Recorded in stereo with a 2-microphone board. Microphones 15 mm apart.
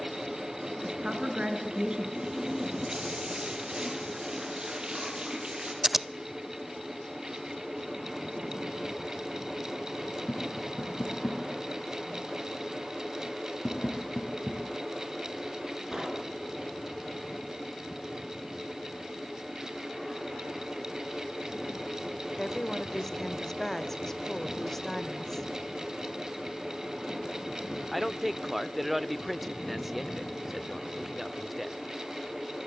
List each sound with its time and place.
0.8 s a woman speaking: 75° right (ahead or behind), 5.5 m
2.1 s a running tap: 75° right (ahead or behind), 9 m
5.8 s scissors: 10° right (ahead or behind), 0.8 m
10.3 s tapping: 25° left (ahead or behind), 7 m
15.9 s knocking: 40° right (ahead or behind), 4.5 m
22.4 s a woman speaking: 20° left (ahead or behind), 1.9 m
27.9 s a man speaking: 10° right (ahead or behind), 0.8 m